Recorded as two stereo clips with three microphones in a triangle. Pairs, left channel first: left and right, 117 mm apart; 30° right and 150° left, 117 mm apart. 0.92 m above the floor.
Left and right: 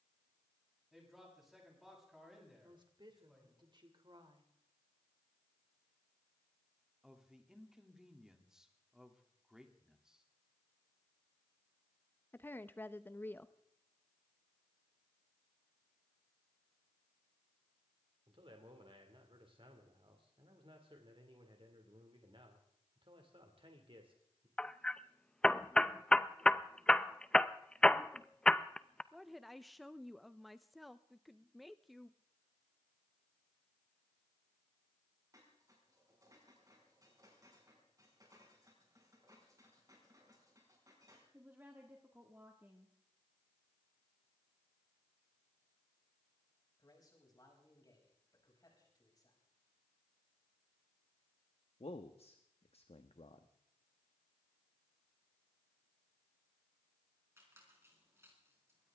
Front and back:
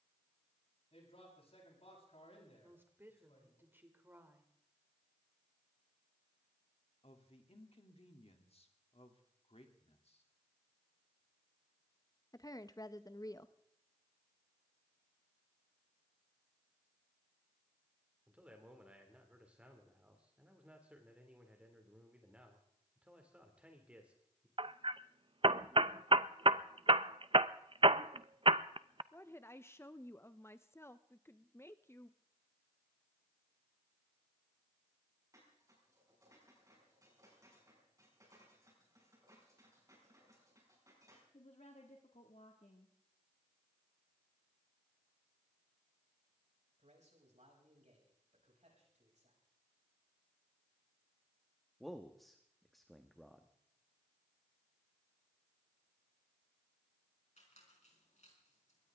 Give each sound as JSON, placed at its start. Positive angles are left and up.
{"t": 0.9, "sound": "a man speaking", "azimuth_deg": 0, "distance_m": 8.0}
{"t": 2.6, "sound": "a woman speaking", "azimuth_deg": -140, "distance_m": 2.5}
{"t": 7.0, "sound": "a woman speaking", "azimuth_deg": -5, "distance_m": 2.5}
{"t": 12.3, "sound": "a woman speaking", "azimuth_deg": 20, "distance_m": 0.8}
{"t": 18.3, "sound": "a man speaking", "azimuth_deg": -130, "distance_m": 2.5}
{"t": 24.6, "sound": "hammering", "azimuth_deg": 170, "distance_m": 0.5}
{"t": 29.1, "sound": "a woman speaking", "azimuth_deg": 0, "distance_m": 0.6}
{"t": 35.3, "sound": "dishes clattering", "azimuth_deg": -150, "distance_m": 6.5}
{"t": 41.3, "sound": "a woman speaking", "azimuth_deg": -15, "distance_m": 1.9}
{"t": 46.8, "sound": "a man speaking", "azimuth_deg": 145, "distance_m": 6.0}
{"t": 51.8, "sound": "a man speaking", "azimuth_deg": 60, "distance_m": 1.1}
{"t": 57.4, "sound": "a squeak", "azimuth_deg": -20, "distance_m": 5.0}